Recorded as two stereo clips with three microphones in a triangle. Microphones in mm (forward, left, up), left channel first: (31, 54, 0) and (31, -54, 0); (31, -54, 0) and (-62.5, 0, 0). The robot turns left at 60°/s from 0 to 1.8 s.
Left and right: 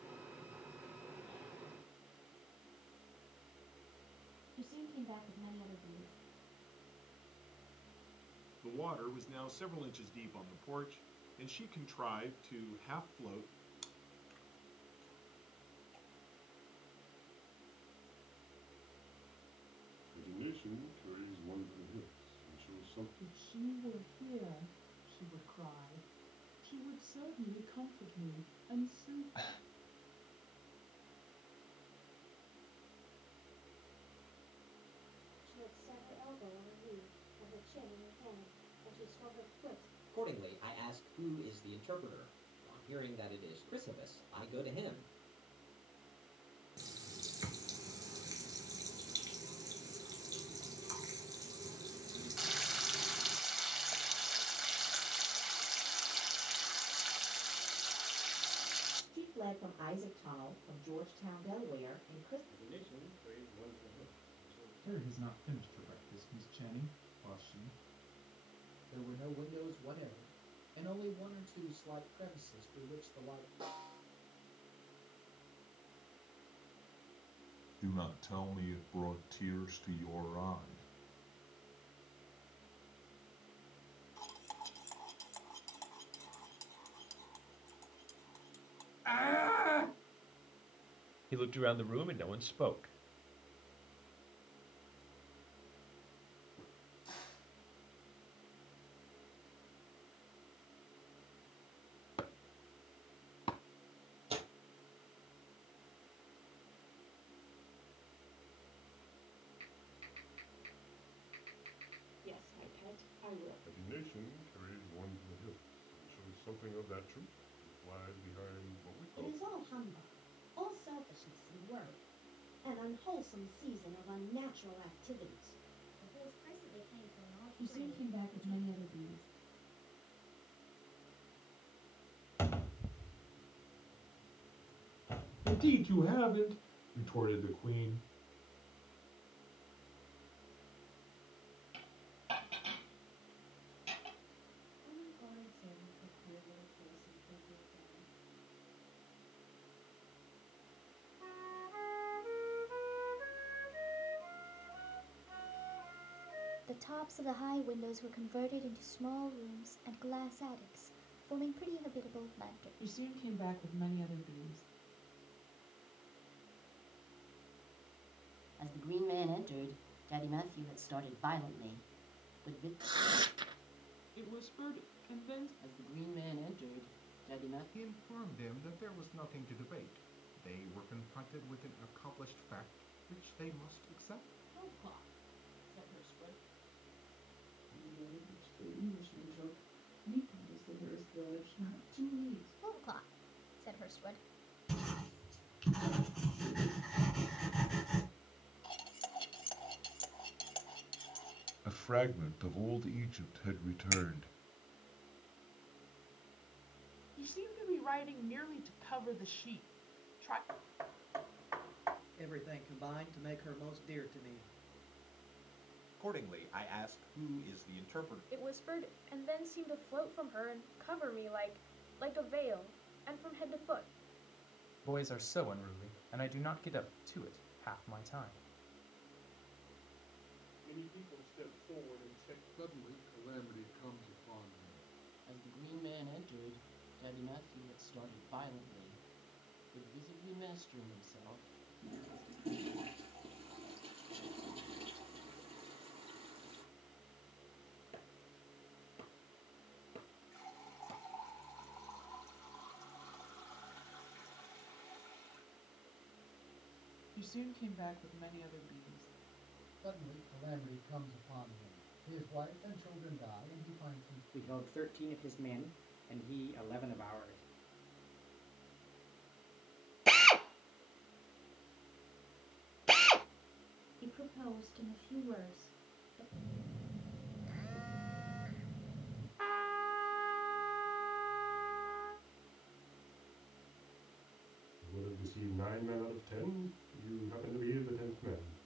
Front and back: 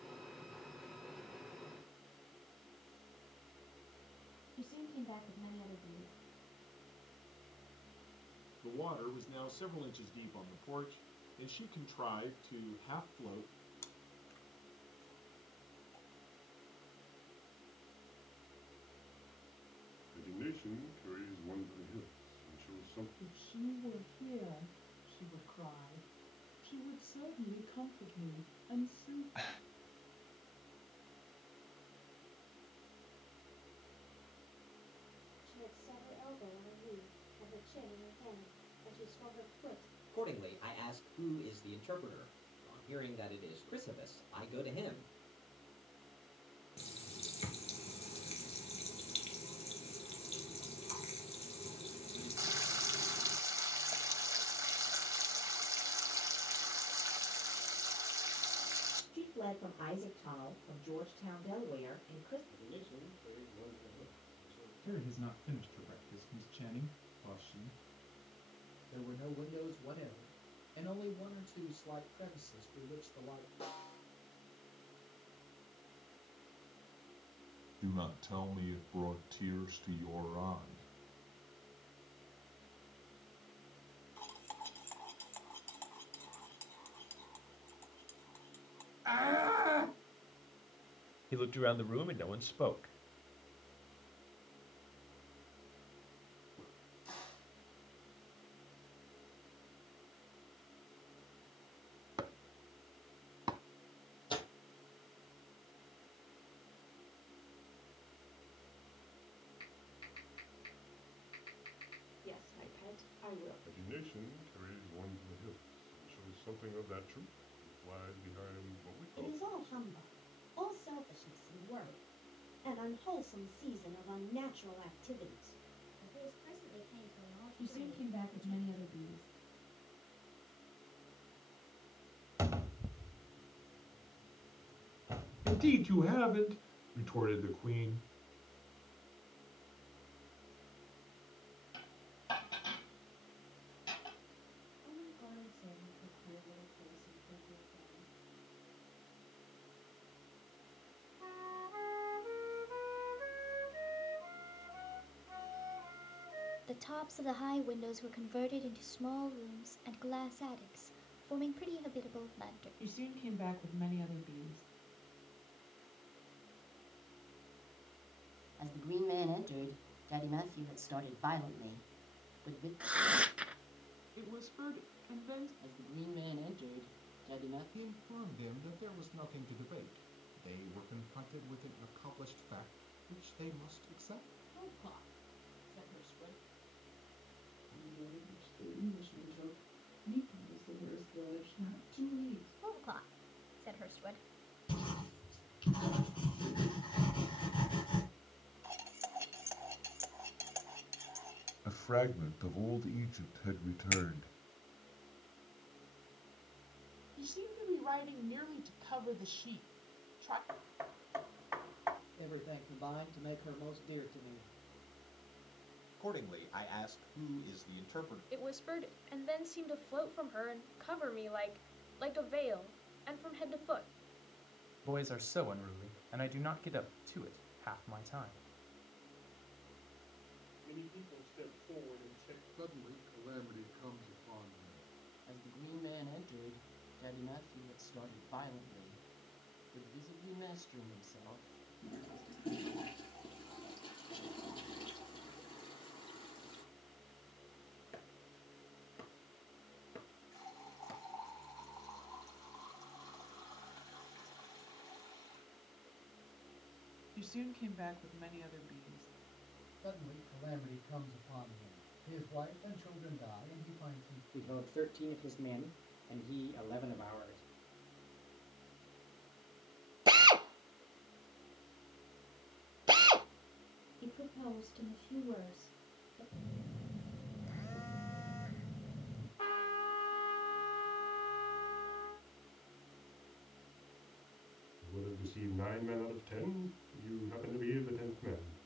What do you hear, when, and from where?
4.6 s a woman speaking: 60° right, 1.8 m
8.6 s a man speaking: 5° right, 2 m
13.8 s chewing: straight ahead, 0.9 m
20.1 s a man speaking: 90° right, 3.5 m
23.2 s a woman speaking: 50° right, 3.5 m
29.4 s breathing: 60° left, 0.7 m
35.5 s a woman speaking: 65° right, 7.5 m
40.1 s a man speaking: 55° right, 4.5 m
46.8 s a running tap: 40° right, 3 m
52.4 s frying: 175° right, 1.4 m
59.1 s a woman speaking: 35° right, 5.5 m
62.5 s a man speaking: 15° right, 3.5 m
64.8 s a man speaking: 45° right, 8 m
68.9 s a man speaking: 60° right, 5 m
73.6 s a snare drum: 50° right, 7.5 m
77.8 s a man speaking: 125° left, 2.0 m
84.2 s cutlery clinking: 35° left, 1.3 m
89.0 s a shout: 135° left, 1.7 m
91.3 s a man speaking: 40° right, 0.9 m
96.6 s a crack: 50° left, 4.5 m
102.2 s chopping: 110° left, 0.9 m
104.3 s tearing paper: 70° right, 2.5 m
109.6 s typing on a keyboard: 65° right, 7 m
112.2 s a woman speaking: 90° right, 5 m
113.6 s a man speaking: 80° left, 1.4 m
119.2 s a woman speaking: 45° right, 7.5 m
126.0 s a man speaking: 15° left, 5 m
127.6 s a woman speaking: 45° right, 7 m
132.4 s a cupboard door: 125° left, 0.6 m
135.4 s a man speaking: 60° left, 3 m
141.7 s dishes clattering: 75° right, 3.5 m
144.8 s a woman speaking: 85° right, 6.5 m
151.2 s a flute: 150° right, 1.5 m
156.7 s a woman speaking: 115° right, 1.2 m
162.8 s a woman speaking: 40° left, 5.5 m
168.6 s a woman speaking: 150° right, 2.0 m
172.8 s tearing paper: 130° right, 0.6 m
174.2 s a woman speaking: 100° left, 2 m
175.6 s a woman speaking: 155° left, 1.9 m
177.7 s a man speaking: 160° left, 2 m
184.5 s a woman speaking: 55° right, 8 m
187.7 s a woman speaking: 30° right, 3.5 m
192.6 s a woman speaking: 95° left, 1.4 m
194.7 s writing: 5° left, 4 m
198.6 s cutlery clinking: 95° left, 1.0 m
201.7 s a man speaking: 10° right, 1.1 m
203.9 s a finger snap: 90° right, 1.1 m
207.2 s a woman speaking: 160° left, 1.4 m
210.5 s hammering: 145° right, 1.8 m
212.2 s a man speaking: straight ahead, 4 m
216.0 s a man speaking: 35° right, 1.7 m
218.3 s a woman speaking: 125° right, 1.1 m
224.8 s a man speaking: 110° left, 1.3 m
230.6 s a man speaking: 30° left, 5.5 m
232.6 s a man speaking: 110° left, 2.5 m
235.3 s a woman speaking: 70° right, 1.9 m
241.8 s a toilet flushing: 65° right, 4 m
247.9 s chopping: 90° right, 3 m
250.3 s a running tap: 25° left, 5.5 m
257.2 s a woman speaking: 70° left, 1.9 m
259.8 s a man speaking: 50° right, 8.5 m
264.3 s a man speaking: 20° left, 4 m
270.1 s a drill: 175° left, 0.5 m
274.0 s a woman speaking: 10° right, 3.5 m
276.3 s a phone buzzing: 25° right, 0.9 m
279.4 s a trumpet: 5° right, 4.5 m
284.8 s a man speaking: 130° right, 2.5 m